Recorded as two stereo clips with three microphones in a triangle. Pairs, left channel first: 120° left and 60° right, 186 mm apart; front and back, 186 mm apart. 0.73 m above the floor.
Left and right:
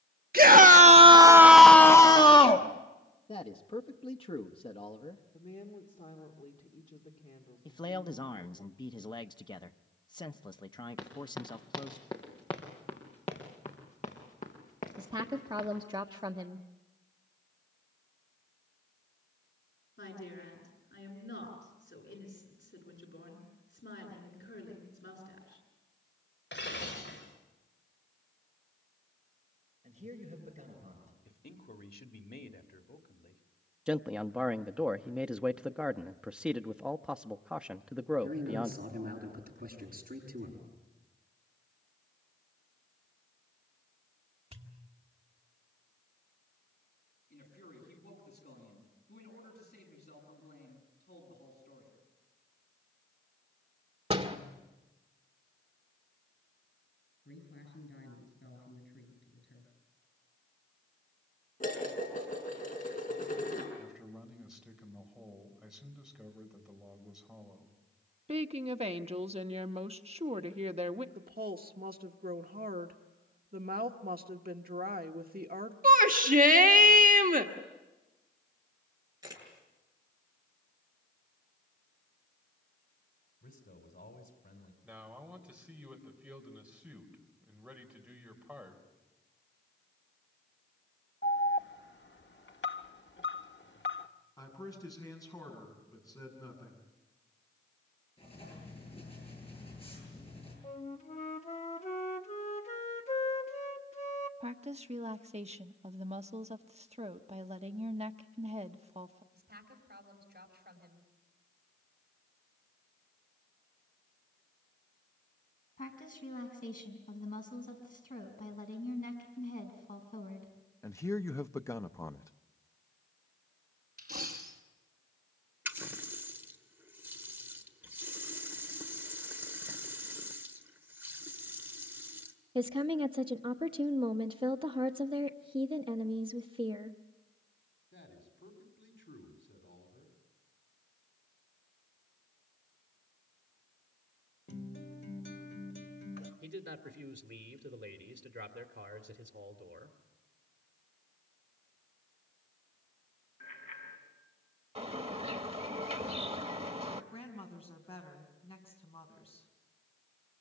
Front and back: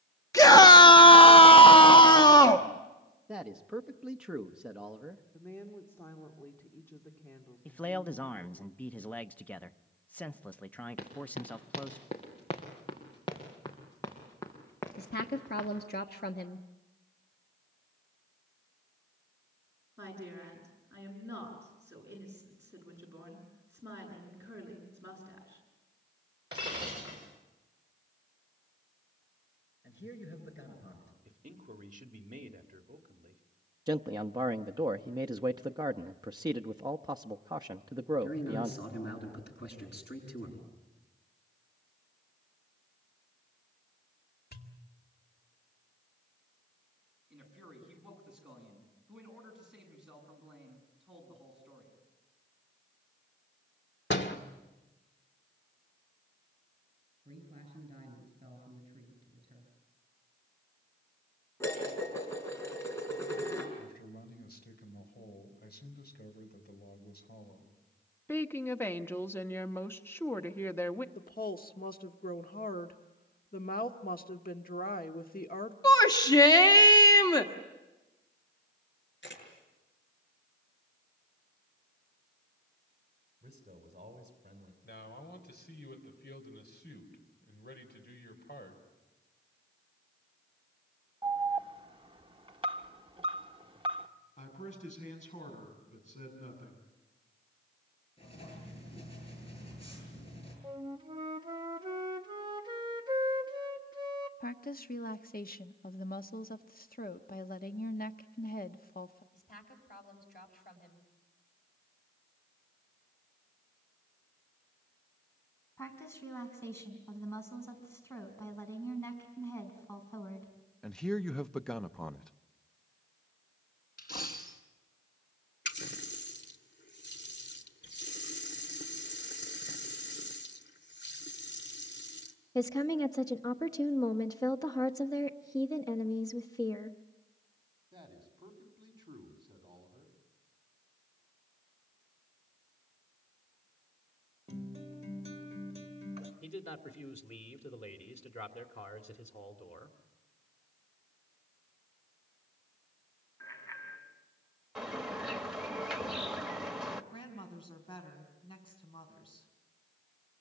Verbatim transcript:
Go! That is perfectly true, said Oliver. The man went silently to each of the candles. He flailed his arms and beat his legs together, senselessly trying to force himself close. His pack of problems dropped from him. My dear aunt, I am not so innocent, said Winterbourne, smiling and curling his mustache. And here you have begun upon it. If inquiry should be made after Beaucamblet. Gently unbarring the door, he made his way to the garden and proceeded with all possible caution to the grove Harry beyond. Harry sought him out and put the question straight to him. In a fury, he woke the scullion, who, in order to save himself from blame, told the whole story. Three flashing diamonds fell from the tree to the turf. After running a stick in the hole, I soon discovered that the log was hollow. Speaking of angels, and you're most sure to hear their wit. The pulse must have grown hard. The mouth must have been dry with the art. For shame! Risto was always friendly. Now, I want to see you at the field in a suit and ready to do your part. I pressed his hands harder, but said nothing. Practice relaxation of the muscles of the throat by letting your neck and head fall forward. His pack of problems dropped from him. Practice relaxation of the muscles of the throat by letting your neck and head fall forward. And here you have begun upon it. His coming at such an opportune moment filled the hearts of their heathen enemies with fear. That is perfectly true, said Oliver. He did not refuse leave to the ladies to drop their cards at his hall door. Grandmothers are better next to mothers.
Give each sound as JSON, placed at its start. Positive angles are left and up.
{"t": 0.3, "sound": "a scream", "azimuth_deg": -65, "distance_m": 1.0}
{"t": 3.3, "sound": "a man speaking", "azimuth_deg": 100, "distance_m": 0.9}
{"t": 5.3, "sound": "a woman speaking", "azimuth_deg": 75, "distance_m": 2.0}
{"t": 7.7, "sound": "a man speaking", "azimuth_deg": 75, "distance_m": 0.6}
{"t": 11.0, "sound": "running footsteps", "azimuth_deg": 45, "distance_m": 5.0}
{"t": 15.0, "sound": "a woman speaking", "azimuth_deg": 0, "distance_m": 0.9}
{"t": 20.0, "sound": "a woman speaking", "azimuth_deg": 105, "distance_m": 9.5}
{"t": 26.5, "sound": "breaking glass", "azimuth_deg": 115, "distance_m": 7.5}
{"t": 29.8, "sound": "a man speaking", "azimuth_deg": -5, "distance_m": 9.5}
{"t": 31.2, "sound": "a man speaking", "azimuth_deg": 140, "distance_m": 1.8}
{"t": 33.9, "sound": "a man speaking", "azimuth_deg": -140, "distance_m": 0.5}
{"t": 38.2, "sound": "a man speaking", "azimuth_deg": -20, "distance_m": 7.5}
{"t": 44.5, "sound": "a pop", "azimuth_deg": -10, "distance_m": 2.0}
{"t": 47.3, "sound": "a man speaking", "azimuth_deg": 95, "distance_m": 8.5}
{"t": 54.1, "sound": "a door slam", "azimuth_deg": -5, "distance_m": 1.7}
{"t": 57.2, "sound": "a man speaking", "azimuth_deg": 120, "distance_m": 9.5}
{"t": 61.6, "sound": "dishes clattering", "azimuth_deg": 75, "distance_m": 5.5}
{"t": 63.8, "sound": "a man speaking", "azimuth_deg": 25, "distance_m": 4.0}
{"t": 68.3, "sound": "a woman speaking", "azimuth_deg": -65, "distance_m": 1.0}
{"t": 71.2, "sound": "a woman speaking", "azimuth_deg": -30, "distance_m": 1.2}
{"t": 75.8, "sound": "a shout", "azimuth_deg": -60, "distance_m": 1.4}
{"t": 79.2, "sound": "a camera shutter", "azimuth_deg": 10, "distance_m": 7.5}
{"t": 83.4, "sound": "a man speaking", "azimuth_deg": 135, "distance_m": 3.0}
{"t": 84.8, "sound": "a man speaking", "azimuth_deg": 25, "distance_m": 4.0}
{"t": 91.2, "sound": "an alarm", "azimuth_deg": 115, "distance_m": 1.1}
{"t": 94.4, "sound": "a man speaking", "azimuth_deg": 50, "distance_m": 7.0}
{"t": 98.2, "sound": "writing", "azimuth_deg": 60, "distance_m": 9.5}
{"t": 100.6, "sound": "a flute", "azimuth_deg": 130, "distance_m": 1.3}
{"t": 104.4, "sound": "a woman speaking", "azimuth_deg": -15, "distance_m": 0.9}
{"t": 109.3, "sound": "a woman speaking", "azimuth_deg": -35, "distance_m": 5.0}
{"t": 115.8, "sound": "a woman speaking", "azimuth_deg": 75, "distance_m": 5.0}
{"t": 120.8, "sound": "a man speaking", "azimuth_deg": 80, "distance_m": 0.5}
{"t": 124.0, "sound": "a dropped coin", "azimuth_deg": -30, "distance_m": 1.9}
{"t": 125.7, "sound": "a running tap", "azimuth_deg": 20, "distance_m": 1.8}
{"t": 132.6, "sound": "a woman speaking", "azimuth_deg": -45, "distance_m": 1.1}
{"t": 137.9, "sound": "a man speaking", "azimuth_deg": 115, "distance_m": 4.0}
{"t": 144.5, "sound": "a guitar", "azimuth_deg": 125, "distance_m": 2.0}
{"t": 146.4, "sound": "a man speaking", "azimuth_deg": -50, "distance_m": 2.0}
{"t": 153.4, "sound": "a bicycle bell", "azimuth_deg": 75, "distance_m": 5.0}
{"t": 154.8, "sound": "a bird", "azimuth_deg": -95, "distance_m": 1.3}
{"t": 157.1, "sound": "a woman speaking", "azimuth_deg": 60, "distance_m": 5.5}